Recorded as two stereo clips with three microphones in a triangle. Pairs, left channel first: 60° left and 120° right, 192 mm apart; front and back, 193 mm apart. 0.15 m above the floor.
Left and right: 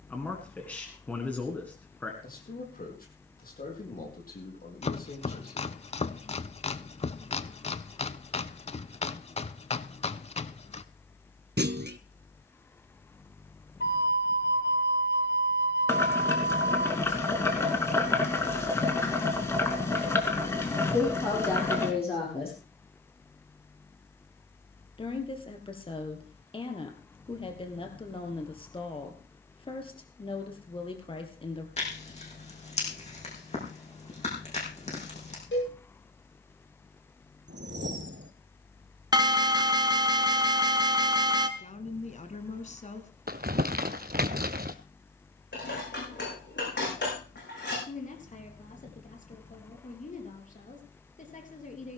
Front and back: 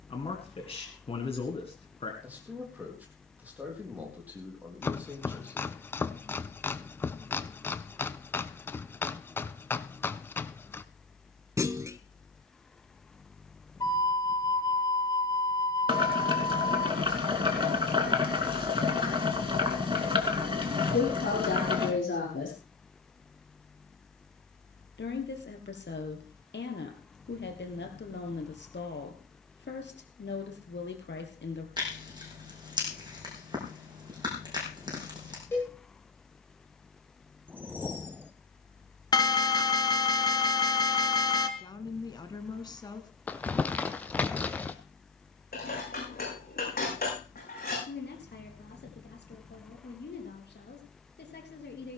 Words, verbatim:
a marked fish, one of his oldest. As Phil approached, the starving multitude on the Isthmus mercy. Phil called down to Jerry's office. During this episode, Anna, who had been left alone in the stall, first noticed Willie Price in the down in the uttermost south. In the next higher class of the Gasteropod or Unidog shells, the sexes are either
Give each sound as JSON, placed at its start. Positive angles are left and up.
{"t": 0.1, "sound": "a man speaking", "azimuth_deg": -15, "distance_m": 1.8}
{"t": 2.2, "sound": "a man speaking", "azimuth_deg": 100, "distance_m": 5.0}
{"t": 4.8, "sound": "chopping", "azimuth_deg": 70, "distance_m": 0.6}
{"t": 11.6, "sound": "a clunk", "azimuth_deg": -110, "distance_m": 0.6}
{"t": 13.8, "sound": "a flute", "azimuth_deg": 70, "distance_m": 1.0}
{"t": 15.9, "sound": "boiling", "azimuth_deg": 130, "distance_m": 2.0}
{"t": 20.9, "sound": "a woman speaking", "azimuth_deg": 0, "distance_m": 7.0}
{"t": 25.0, "sound": "a woman speaking", "azimuth_deg": 0, "distance_m": 3.0}
{"t": 31.8, "sound": "tearing paper", "azimuth_deg": 115, "distance_m": 5.5}
{"t": 35.5, "sound": "a cowbell", "azimuth_deg": 75, "distance_m": 7.5}
{"t": 37.5, "sound": "a whoosh", "azimuth_deg": -100, "distance_m": 1.1}
{"t": 39.1, "sound": "an alarm", "azimuth_deg": -60, "distance_m": 1.2}
{"t": 41.6, "sound": "a woman speaking", "azimuth_deg": 55, "distance_m": 1.5}
{"t": 43.3, "sound": "crumpling", "azimuth_deg": -80, "distance_m": 0.9}
{"t": 45.5, "sound": "dishes clattering", "azimuth_deg": 35, "distance_m": 7.0}
{"t": 47.9, "sound": "a woman speaking", "azimuth_deg": 15, "distance_m": 3.5}